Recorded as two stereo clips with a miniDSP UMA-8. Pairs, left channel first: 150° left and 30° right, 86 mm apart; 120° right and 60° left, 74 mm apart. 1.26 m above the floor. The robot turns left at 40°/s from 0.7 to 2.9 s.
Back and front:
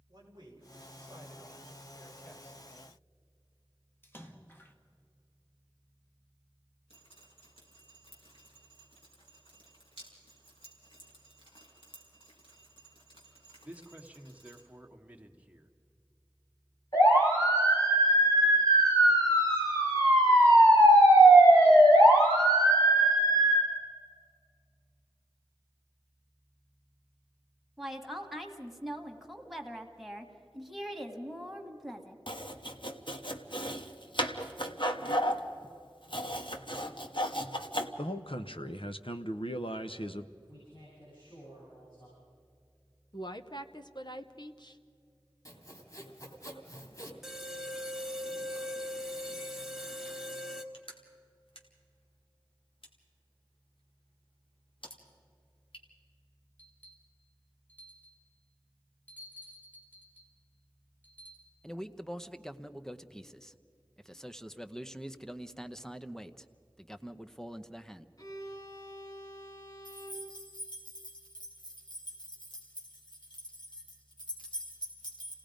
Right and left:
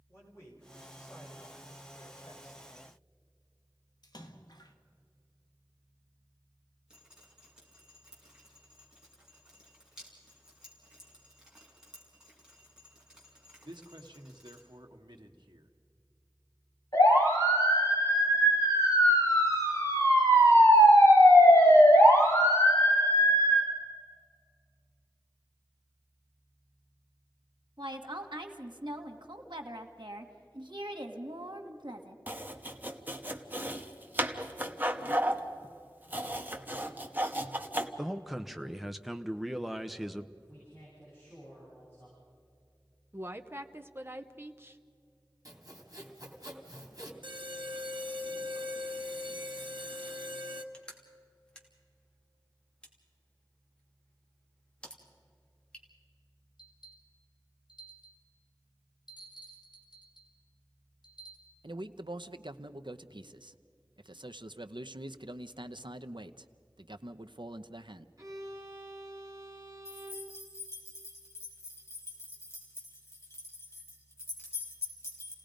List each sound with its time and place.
0.1 s a man speaking: 70° right, 6 m; by 2.7 s 150° right, 6 m
4.0 s a splash: 145° right, 1.5 m
6.9 s dripping: 140° left, 5 m
13.6 s a man speaking: 45° left, 1.4 m
16.9 s a siren: 165° right, 8 m; by 23.6 s straight behind, 4.5 m
27.8 s a woman speaking: 60° left, 1.8 m
32.3 s chopping: 125° left, 1.2 m
38.0 s a man speaking: 145° left, 0.9 m
40.4 s a man speaking: 175° left, 8 m
43.1 s a woman speaking: 120° left, 1.0 m
45.5 s sawing: 100° left, 3 m
47.2 s an alarm: 55° left, 1.5 m
50.7 s crushing: 160° left, 2.5 m
56.6 s a bell: 140° right, 4 m
61.6 s a man speaking: 65° left, 0.7 m
68.2 s a violin: 105° left, 3 m
69.8 s keys jangling: straight behind, 5 m